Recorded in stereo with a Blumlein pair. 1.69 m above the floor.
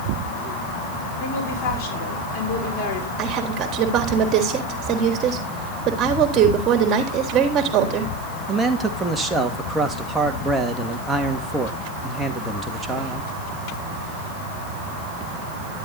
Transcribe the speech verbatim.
We will be fashionable and will be married. I haven't got to the bottom of this yet, said Eustace. What I will do before the night is very much older. The man took from the shelf a crust of hard bread and an iron fork and handed them to the child.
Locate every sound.
1.2 s a woman speaking: 40° left, 6.5 m
3.2 s a woman speaking: 30° right, 3.5 m
8.5 s a man speaking: 10° right, 2.5 m